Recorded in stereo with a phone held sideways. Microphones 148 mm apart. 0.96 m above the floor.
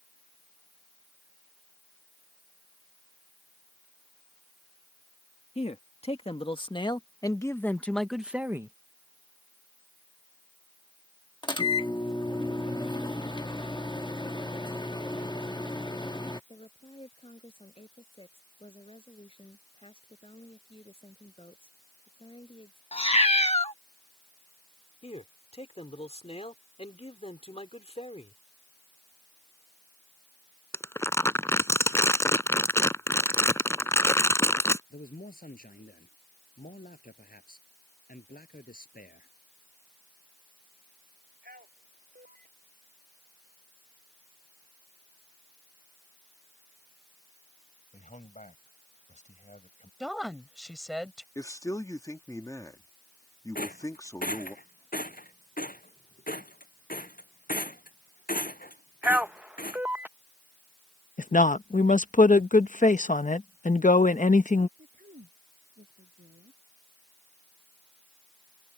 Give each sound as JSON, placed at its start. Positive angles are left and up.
{"t": 5.5, "sound": "a man speaking", "side_deg": 50}
{"t": 11.4, "sound": "a microwave", "side_deg": 30}
{"t": 16.5, "sound": "a woman speaking", "side_deg": 40}
{"t": 22.9, "sound": "a cat meowing", "side_deg": 45}
{"t": 25.0, "sound": "a man speaking", "side_deg": 45}
{"t": 30.7, "sound": "crumpling", "side_deg": 20}
{"t": 34.9, "sound": "a man speaking", "side_deg": 75}
{"t": 41.4, "sound": "a man speaking", "side_deg": -80}
{"t": 47.9, "sound": "a man speaking", "side_deg": 55}
{"t": 50.0, "sound": "a woman speaking", "side_deg": -5}
{"t": 51.4, "sound": "a man speaking", "side_deg": 25}
{"t": 53.5, "sound": "a rattle", "side_deg": 75}
{"t": 59.0, "sound": "a man speaking", "side_deg": -10}
{"t": 61.2, "sound": "a woman speaking", "side_deg": 60}
{"t": 64.8, "sound": "a woman speaking", "side_deg": -75}